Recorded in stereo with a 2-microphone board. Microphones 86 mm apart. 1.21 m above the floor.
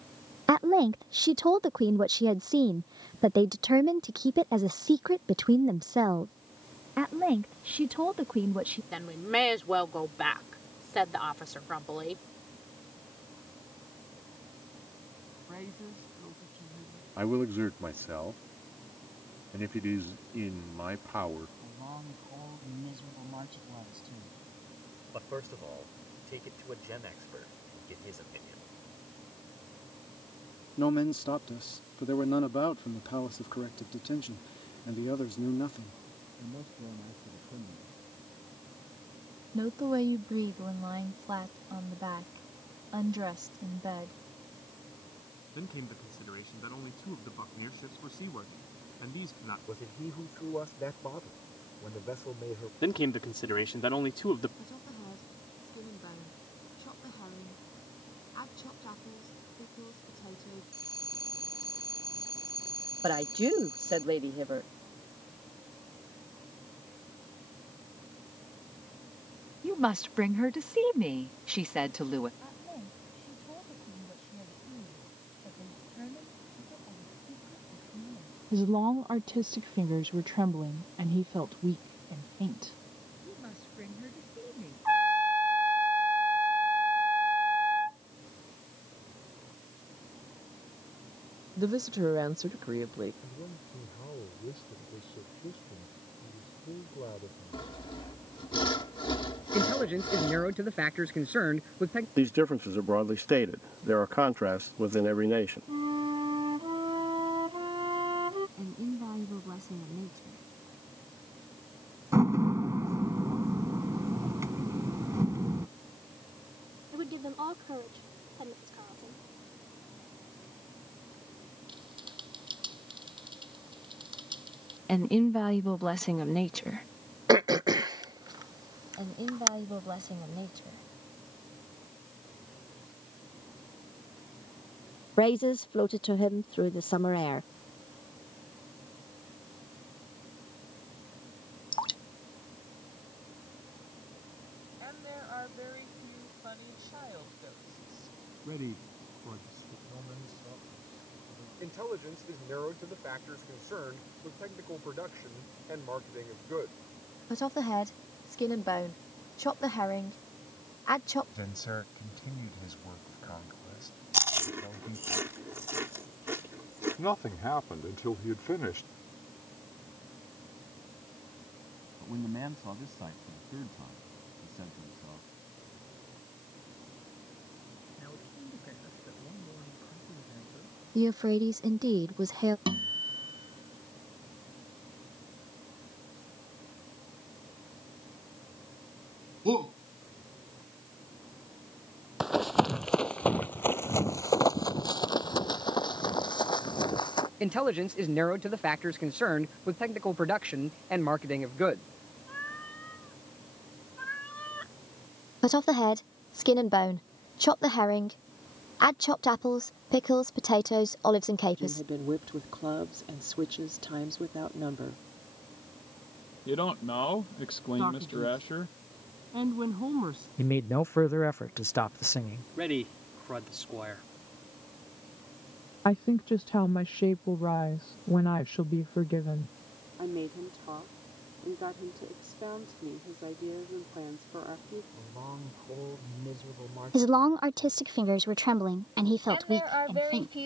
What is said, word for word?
At length she told the queen what she had seen, but they determined to keep it as a secret between themselves. At length she told the queen what she... Then we may as well go back, said the officer grumpily. I will exert myself, and if it is in my power... A long, cold, miserable march it was, too. But first of all, take it to a gem expert and get his opinion. No men stopped us, for there were none about from the Palace of Corrective Detention, and the others knew nothing. There must be an answer to criminals. Note the way you breathe when lying flat on the back, undressed in bed. Then came the consideration that only two of the buccaneer ships were seaworthy, and these could not... Was it he who threw us that bottle, when the vessel made her... Then came the consideration that only two of the... Cut off the head, skin and bone, chop the herring, add chopped apples, pickles, potatoes... But I do, said Lady Hibbert. You must bring her to see me, she said to Lewis. His long, artistic fingers were trembling, and he felt weak and faint. You must bring her to see me. The visitor answered agreeably. And when King Howell wished that they should kiss him, he was full glad of him. Intelligence is narrowed to the factors concerned with... These differences are broadly stated. There are contrasts within every nation. An invaluable blessing of nature. It would give them all courage, said Missus Carleton. An invaluable blessing of nature. An invaluable blessing of nature. Phrases floated to him through the summer air. Very few funny child ghosts. Ready for the stop. Intelligence is narrowed to the factors concerned with technical production and marketing of goods. Cut off the head, skin and bone, chop the herring, add chop... Vincent continued his work of conquest. Nothing happened until he had finished. But when the man saw this sight for the third time, he said to himself, the Euphrates indeed was hailed. Whoa! Intelligence is narrowed to the factors concerned with technical production and marketing of goods. Cut off the head, skin and bone, chop the herring, add chopped apples, pickles, potatoes, olives and capers. Jim had been whipped with clubs and switches times without number. You don't know? Exclaimed Doctor Mister Asher. And when Homer... He made no further effort to stop the singing. Ready, cried the squire. I think just how my shape will rise when I shall be forgiven. I made him talk and got him to expound to me his ideas and plans for our future. A long, cold, miserable march. His long, artistic fingers were trembling, and he felt and weak and faint.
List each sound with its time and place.
0.5 s a woman speaking: 50° right (ahead or behind)
7.0 s a woman speaking: 20° right (ahead or behind)
8.9 s a woman speaking: centre (ahead or behind)
15.5 s a woman speaking: 20° right (ahead or behind)
17.2 s a man speaking: 25° right (ahead or behind)
21.6 s a man speaking: 75° right (ahead or behind)
25.1 s a man speaking: 35° right (ahead or behind)
30.8 s a man speaking: 90° left
36.4 s a man speaking: 85° right
39.5 s a woman speaking: 55° right (ahead or behind)
45.5 s a man speaking: 55° left (ahead or behind)
49.7 s a man speaking: 30° left (ahead or behind)
52.8 s a man speaking: 70° left (ahead or behind)
54.6 s a woman speaking: 55° left (ahead or behind)
60.7 s a bell: 50° left (ahead or behind)
63.0 s a woman speaking: 65° right (ahead or behind)
69.6 s a woman speaking: 10° right (ahead or behind)
72.4 s a woman speaking: 5° left (ahead or behind)
78.5 s a woman speaking: 60° right (ahead or behind)
83.2 s a woman speaking: 10° right (ahead or behind)
84.8 s a trumpet: 20° right (ahead or behind)
91.6 s a woman speaking: 45° right (ahead or behind)
93.2 s a man speaking: 85° left
97.5 s sawing: 75° left (ahead or behind)
99.5 s a man speaking: 15° right (ahead or behind)
102.2 s a man speaking: 30° right (ahead or behind)
105.7 s a flute: 75° right (ahead or behind)
108.6 s a woman speaking: 40° right (ahead or behind)
112.1 s a door slam: 35° right (ahead or behind)
116.9 s a woman speaking: 65° right (ahead or behind)
121.7 s typing on a keyboard: 70° right (ahead or behind)
124.9 s a woman speaking: 5° left (ahead or behind)
127.3 s throat clearing: 50° right (ahead or behind)
129.0 s a woman speaking: 55° right (ahead or behind)
135.2 s a woman speaking: 85° left
141.7 s dripping: 70° left (ahead or behind)
144.8 s a woman speaking: 50° right (ahead or behind)
148.4 s a man speaking: 40° right (ahead or behind)
149.9 s a man speaking: 50° right (ahead or behind)
151.6 s a man speaking: 40° right (ahead or behind)
157.3 s a woman speaking: 40° left (ahead or behind)
161.3 s a man speaking: 50° left (ahead or behind)
164.1 s chewing: 30° right (ahead or behind)
167.0 s a man speaking: 35° left (ahead or behind)
172.0 s a man speaking: 40° right (ahead or behind)
178.0 s a man speaking: 25° left (ahead or behind)
180.9 s a woman speaking: 45° right (ahead or behind)
182.7 s a guitar: 70° right (ahead or behind)
189.4 s a shout: 80° right
192.2 s running footsteps: 5° right (ahead or behind); by 197.3 s 65° left (ahead or behind)
197.4 s a man speaking: 15° right (ahead or behind)
202.3 s a cat meowing: 20° left (ahead or behind)
205.4 s a woman speaking: 50° left (ahead or behind)
211.6 s a woman speaking: 70° right (ahead or behind)
216.5 s a man speaking: 85° left
217.8 s a man speaking: 70° right (ahead or behind)
220.4 s a man speaking: 30° left (ahead or behind)
222.6 s a man speaking: 5° right (ahead or behind)
225.8 s a woman speaking: 60° left (ahead or behind)
230.0 s a woman speaking: 80° right
234.9 s a man speaking: 55° right (ahead or behind)
236.9 s a woman speaking: 55° right (ahead or behind)
239.3 s a woman speaking: 75° right (ahead or behind)